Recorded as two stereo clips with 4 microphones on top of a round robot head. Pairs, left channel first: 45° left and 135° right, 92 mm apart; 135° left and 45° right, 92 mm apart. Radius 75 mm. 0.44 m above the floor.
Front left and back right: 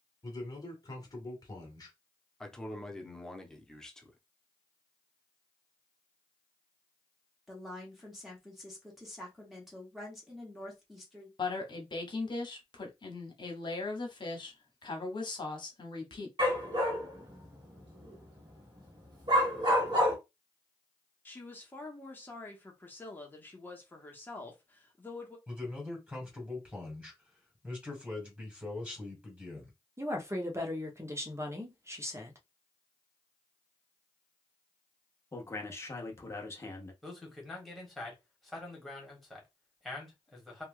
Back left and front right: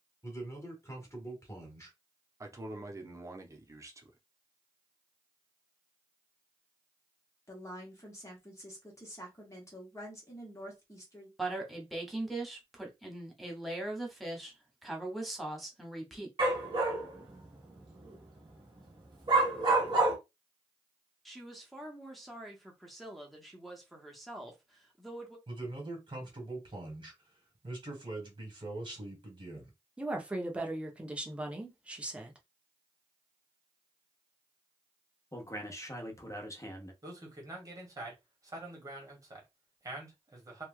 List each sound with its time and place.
0.2 s a man speaking: 80° left, 1.5 m
2.4 s a man speaking: 30° right, 0.9 m
7.5 s a woman speaking: 140° left, 1.4 m
11.4 s a woman speaking: 45° left, 1.2 m
16.4 s a dog barking: 90° right, 1.3 m
21.2 s a woman speaking: 45° left, 1.1 m
25.5 s a man speaking: 60° right, 1.9 m
30.0 s a woman speaking: 115° right, 0.9 m
35.3 s a man speaking: 95° left, 0.9 m
37.0 s a man speaking: 40° right, 1.6 m